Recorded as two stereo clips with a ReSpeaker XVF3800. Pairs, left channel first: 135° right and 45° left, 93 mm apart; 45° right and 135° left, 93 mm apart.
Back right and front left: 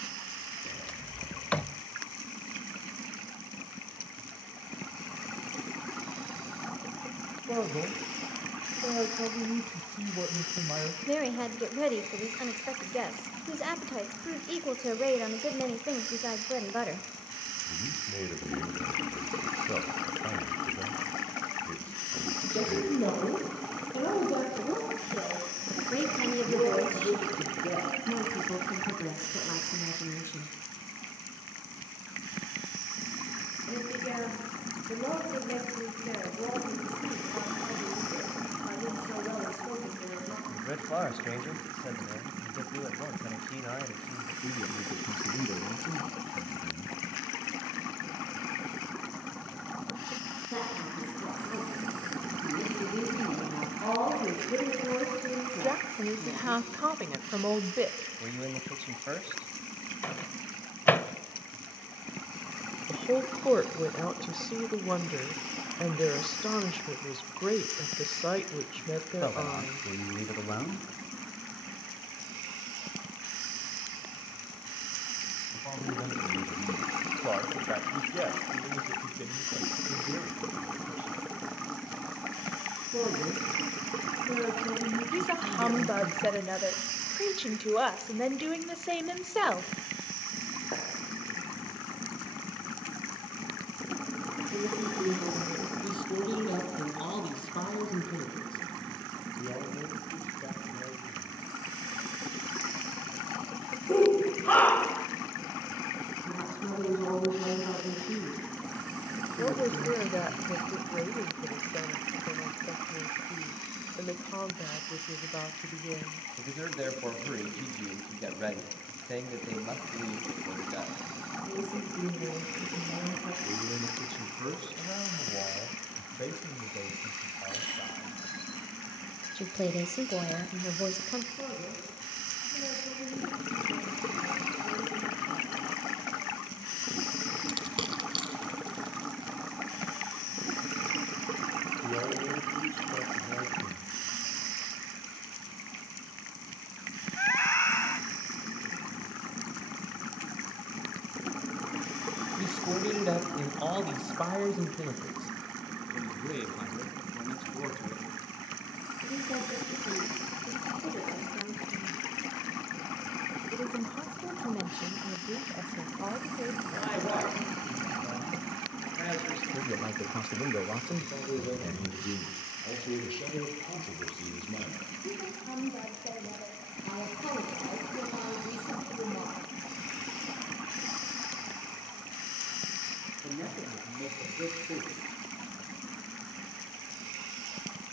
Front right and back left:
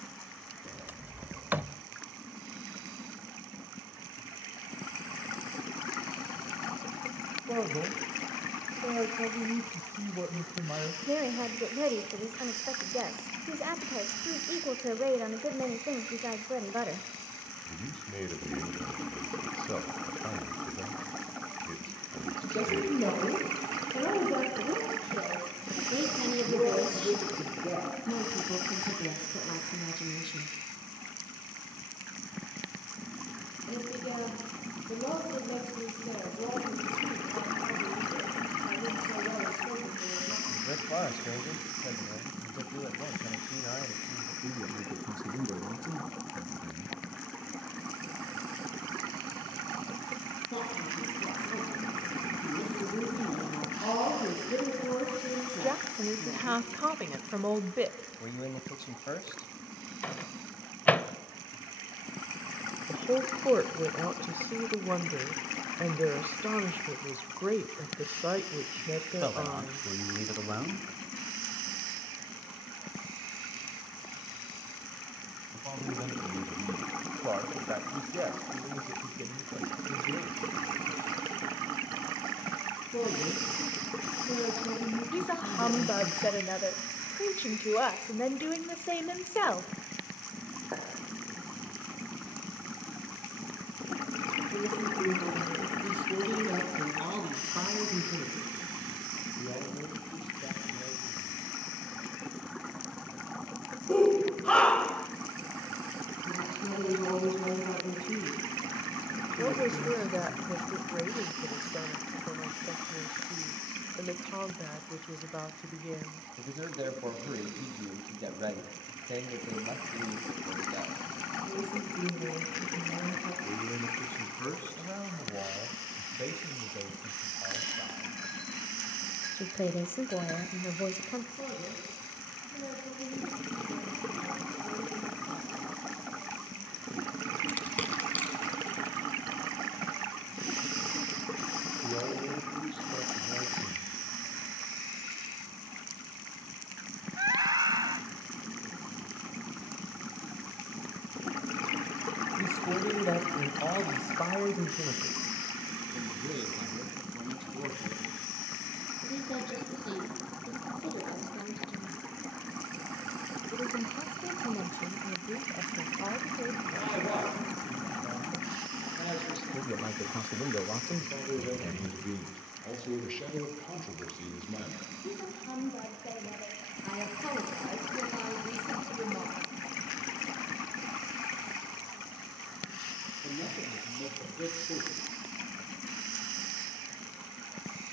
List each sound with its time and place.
0.7 s a sliding door: 170° left, 0.5 m
7.5 s a man speaking: 100° left, 1.8 m
11.1 s a woman speaking: 130° left, 0.9 m
17.7 s a man speaking: 100° right, 1.5 m
22.4 s a woman speaking: 100° right, 9 m
24.6 s a woman speaking: 150° left, 4 m
26.5 s a man speaking: 140° right, 7 m
28.1 s a woman speaking: 75° right, 3 m
33.7 s a woman speaking: 65° right, 6 m
40.5 s a man speaking: 60° right, 1.4 m
44.4 s a man speaking: straight behind, 2.5 m
50.5 s a woman speaking: 65° right, 5.5 m
55.6 s a woman speaking: 90° left, 1.0 m
58.2 s a man speaking: 25° right, 1.4 m
60.0 s a microwave: 95° right, 0.8 m
62.9 s a woman speaking: 145° left, 0.9 m
69.2 s a man speaking: 165° right, 1.4 m
75.5 s a man speaking: 175° left, 2.5 m
77.2 s a man speaking: 105° left, 1.4 m
82.9 s a man speaking: 25° right, 4 m
85.1 s a woman speaking: 40° right, 0.9 m
90.7 s a clink: 140° right, 7 m
94.5 s a woman speaking: 5° left, 6.5 m
95.8 s a man speaking: 155° right, 4.5 m
99.4 s a man speaking: 65° right, 5.5 m
103.9 s a shout: 100° right, 1.2 m
106.3 s a woman speaking: 80° right, 3 m
109.4 s a woman speaking: 145° right, 0.9 m
116.4 s a man speaking: 130° left, 1.7 m
121.5 s a woman speaking: 65° right, 6 m
123.4 s a man speaking: 20° left, 3.5 m
124.8 s a man speaking: straight behind, 1.6 m
127.5 s a clink: 125° right, 9.5 m
129.3 s a woman speaking: 55° right, 1.0 m
131.4 s a man speaking: 75° right, 5.5 m
137.5 s crushing: 25° left, 2 m
141.8 s a man speaking: 10° right, 4 m
147.2 s a scream: 165° left, 2.0 m
152.4 s a man speaking: 35° right, 1.6 m
155.9 s a man speaking: 140° left, 2.5 m
159.0 s a woman speaking: 75° right, 5 m
163.5 s a woman speaking: 10° right, 1.0 m
166.7 s a man speaking: 60° right, 7 m
169.5 s a man speaking: 10° right, 1.1 m
171.0 s a man speaking: 125° right, 5.5 m
175.0 s a woman speaking: 85° right, 5.5 m
176.8 s a woman speaking: 135° right, 6 m
183.2 s a man speaking: 20° right, 5.5 m